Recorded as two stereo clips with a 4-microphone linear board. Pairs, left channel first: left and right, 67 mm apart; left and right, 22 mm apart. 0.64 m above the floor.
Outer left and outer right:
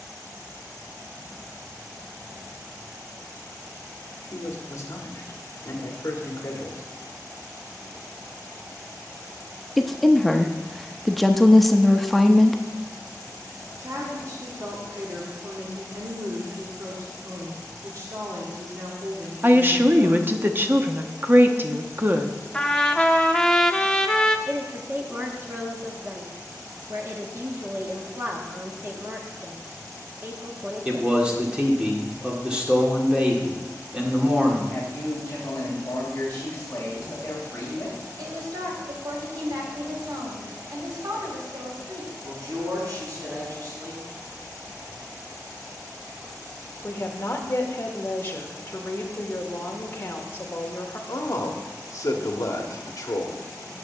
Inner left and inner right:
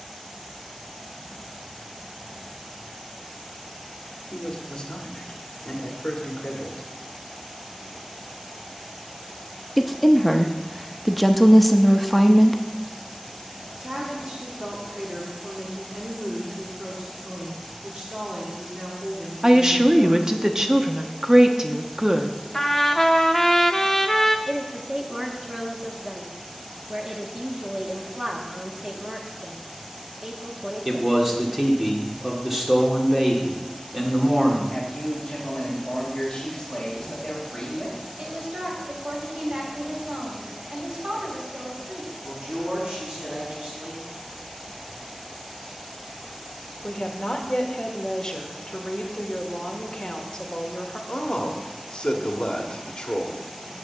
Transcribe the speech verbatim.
He was astonished and at first incredulous. It's in her, the gentleness and the refinement. Perhaps she felt greater before making any move to approach the pony, which Stalin was now holding. I assure you it did the children a great deal of good. It is the Saint Mark's Rose of Venice, where it is usually in flower on Saint Mark's Day, April twenty-fifth. It was the teepee of the stolen baby in the morning. Have you gentlemen informed your chief slaves that they're free yet? It was dark before he came back to his home, and his father was still asleep. Well, George, she said anxiously. We have not yet had leisure to read through your long accounts of all your... Oh, said the lad to the troll.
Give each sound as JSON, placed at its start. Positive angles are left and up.
{"t": 4.3, "sound": "a man speaking", "side_deg": 45, "distance_m": 1.8}
{"t": 9.8, "sound": "a woman speaking", "side_deg": 0, "distance_m": 0.7}
{"t": 13.8, "sound": "a woman speaking", "side_deg": -55, "distance_m": 1.7}
{"t": 19.4, "sound": "a woman speaking", "side_deg": -30, "distance_m": 0.8}
{"t": 22.5, "sound": "a trumpet", "side_deg": 10, "distance_m": 0.8}
{"t": 24.5, "sound": "a woman speaking", "side_deg": -35, "distance_m": 1.1}
{"t": 30.9, "sound": "a man speaking", "side_deg": -15, "distance_m": 2.0}
{"t": 34.7, "sound": "a man speaking", "side_deg": 30, "distance_m": 3.0}
{"t": 38.2, "sound": "a woman speaking", "side_deg": -70, "distance_m": 3.5}
{"t": 42.2, "sound": "a man speaking", "side_deg": -65, "distance_m": 5.0}
{"t": 46.8, "sound": "a woman speaking", "side_deg": 30, "distance_m": 1.7}
{"t": 51.1, "sound": "a man speaking", "side_deg": 55, "distance_m": 1.3}